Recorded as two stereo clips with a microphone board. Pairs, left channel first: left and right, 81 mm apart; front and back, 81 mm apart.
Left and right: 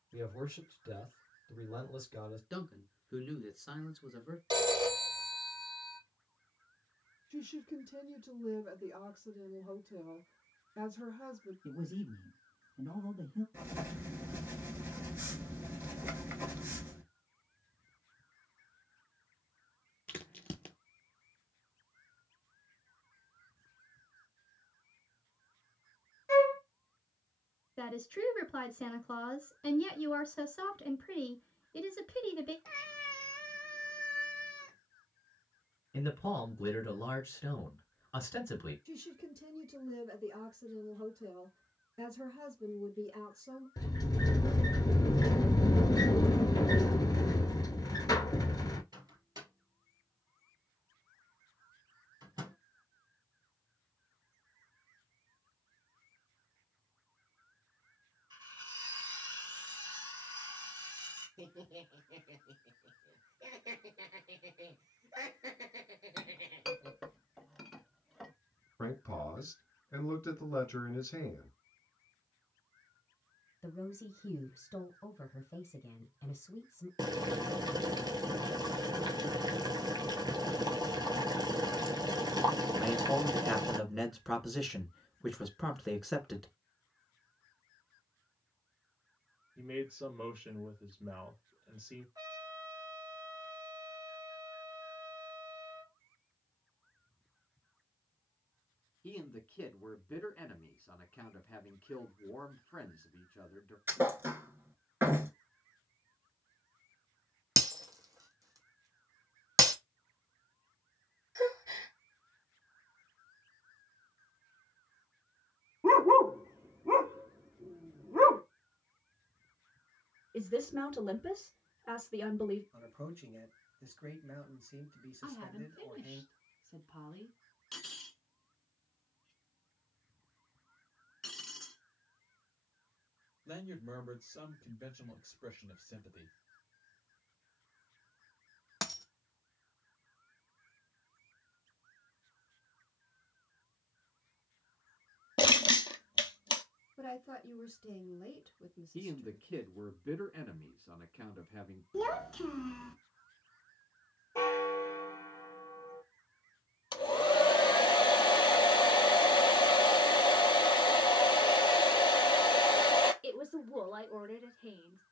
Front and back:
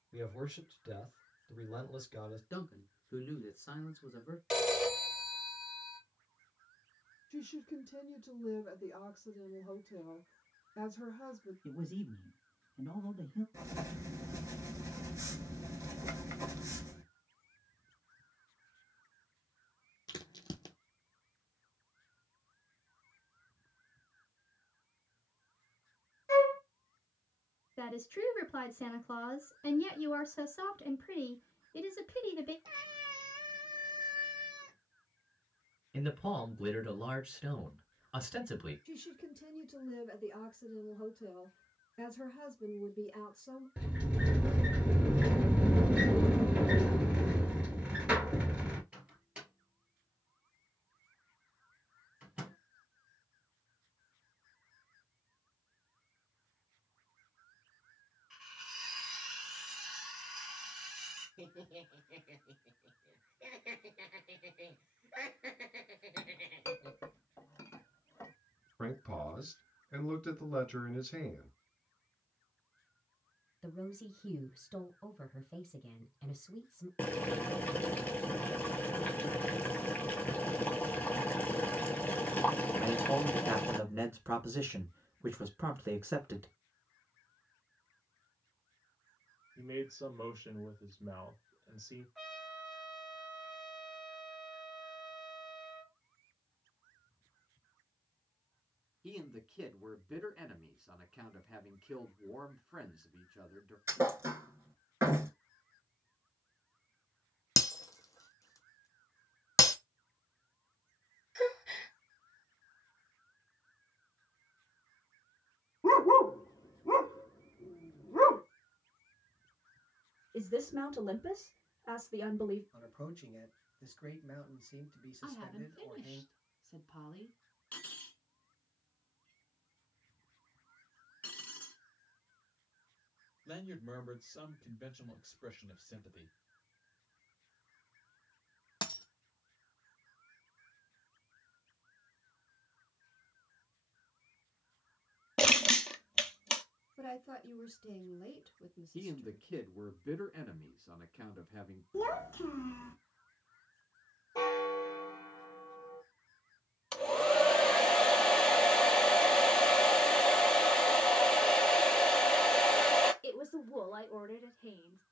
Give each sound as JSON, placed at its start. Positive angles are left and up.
{"t": 0.1, "sound": "a man speaking", "azimuth_deg": -110, "distance_m": 2.0}
{"t": 2.5, "sound": "a man speaking", "azimuth_deg": -5, "distance_m": 1.1}
{"t": 4.5, "sound": "a phone ringing", "azimuth_deg": -100, "distance_m": 1.6}
{"t": 7.3, "sound": "a woman speaking", "azimuth_deg": -40, "distance_m": 1.2}
{"t": 11.6, "sound": "a man speaking", "azimuth_deg": -80, "distance_m": 2.0}
{"t": 13.5, "sound": "writing", "azimuth_deg": -145, "distance_m": 1.0}
{"t": 20.1, "sound": "a crack", "azimuth_deg": 20, "distance_m": 0.6}
{"t": 26.3, "sound": "a flute", "azimuth_deg": 40, "distance_m": 0.9}
{"t": 27.8, "sound": "a woman speaking", "azimuth_deg": 30, "distance_m": 1.2}
{"t": 32.6, "sound": "a cat meowing", "azimuth_deg": 165, "distance_m": 0.8}
{"t": 35.9, "sound": "a man speaking", "azimuth_deg": 110, "distance_m": 1.4}
{"t": 38.9, "sound": "a woman speaking", "azimuth_deg": -90, "distance_m": 1.8}
{"t": 43.8, "sound": "a sliding door", "azimuth_deg": 110, "distance_m": 0.9}
{"t": 48.9, "sound": "a microwave", "azimuth_deg": -110, "distance_m": 1.8}
{"t": 58.3, "sound": "cutlery clinking", "azimuth_deg": -100, "distance_m": 1.9}
{"t": 61.4, "sound": "laughter", "azimuth_deg": -110, "distance_m": 1.8}
{"t": 66.2, "sound": "a clink", "azimuth_deg": 0, "distance_m": 0.7}
{"t": 68.8, "sound": "a man speaking", "azimuth_deg": 70, "distance_m": 1.6}
{"t": 73.6, "sound": "a woman speaking", "azimuth_deg": 85, "distance_m": 1.6}
{"t": 77.0, "sound": "boiling", "azimuth_deg": -70, "distance_m": 0.7}
{"t": 82.8, "sound": "a man speaking", "azimuth_deg": 180, "distance_m": 1.2}
{"t": 89.6, "sound": "a man speaking", "azimuth_deg": -150, "distance_m": 1.4}
{"t": 92.2, "sound": "a trumpet", "azimuth_deg": -90, "distance_m": 2.0}
{"t": 99.0, "sound": "a man speaking", "azimuth_deg": 115, "distance_m": 1.1}
{"t": 103.9, "sound": "a thud", "azimuth_deg": -140, "distance_m": 0.9}
{"t": 107.6, "sound": "breaking glass", "azimuth_deg": -45, "distance_m": 0.7}
{"t": 111.3, "sound": "a gasp", "azimuth_deg": -100, "distance_m": 1.8}
{"t": 115.8, "sound": "a dog barking", "azimuth_deg": -35, "distance_m": 0.9}
{"t": 120.3, "sound": "a woman speaking", "azimuth_deg": -150, "distance_m": 1.8}
{"t": 122.7, "sound": "a man speaking", "azimuth_deg": -60, "distance_m": 1.7}
{"t": 125.2, "sound": "a woman speaking", "azimuth_deg": -85, "distance_m": 1.4}
{"t": 127.7, "sound": "cutlery clinking", "azimuth_deg": 10, "distance_m": 0.7}
{"t": 133.4, "sound": "a man speaking", "azimuth_deg": -105, "distance_m": 1.9}
{"t": 138.8, "sound": "a dropped coin", "azimuth_deg": 0, "distance_m": 0.7}
{"t": 145.4, "sound": "crushing", "azimuth_deg": 80, "distance_m": 0.6}
{"t": 147.0, "sound": "a woman speaking", "azimuth_deg": 50, "distance_m": 1.1}
{"t": 148.9, "sound": "a man speaking", "azimuth_deg": -125, "distance_m": 1.5}
{"t": 151.9, "sound": "a child speaking", "azimuth_deg": 15, "distance_m": 0.7}
{"t": 154.3, "sound": "a bell", "azimuth_deg": 35, "distance_m": 0.7}
{"t": 156.9, "sound": "a hair dryer", "azimuth_deg": 80, "distance_m": 0.5}
{"t": 163.2, "sound": "a woman speaking", "azimuth_deg": -35, "distance_m": 1.3}